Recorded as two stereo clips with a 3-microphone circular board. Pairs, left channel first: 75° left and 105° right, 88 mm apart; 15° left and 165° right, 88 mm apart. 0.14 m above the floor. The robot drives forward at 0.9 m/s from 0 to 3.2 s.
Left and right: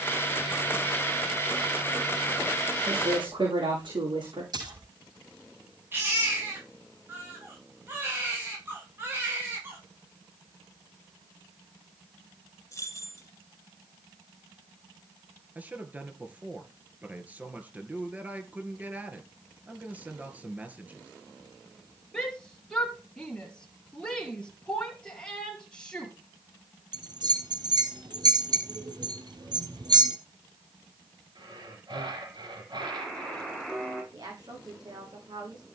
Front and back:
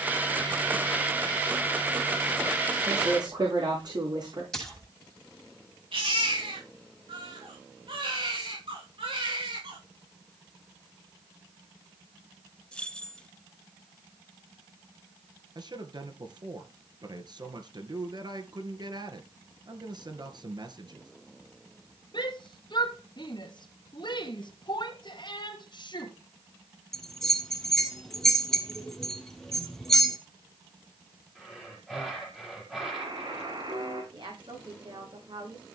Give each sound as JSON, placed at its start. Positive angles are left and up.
{"t": 2.9, "sound": "a woman speaking", "azimuth_deg": -130, "distance_m": 8.0}
{"t": 4.5, "sound": "a splash", "azimuth_deg": -70, "distance_m": 7.0}
{"t": 5.9, "sound": "a baby crying", "azimuth_deg": -170, "distance_m": 8.5}
{"t": 12.7, "sound": "keys jangling", "azimuth_deg": 85, "distance_m": 1.2}
{"t": 15.6, "sound": "a man speaking", "azimuth_deg": -175, "distance_m": 2.5}
{"t": 22.1, "sound": "a shout", "azimuth_deg": 0, "distance_m": 2.5}
{"t": 26.9, "sound": "a bell", "azimuth_deg": -70, "distance_m": 2.0}
{"t": 31.4, "sound": "breathing", "azimuth_deg": -80, "distance_m": 5.5}
{"t": 32.8, "sound": "a buzzer", "azimuth_deg": 165, "distance_m": 7.5}
{"t": 34.1, "sound": "a woman speaking", "azimuth_deg": -145, "distance_m": 7.5}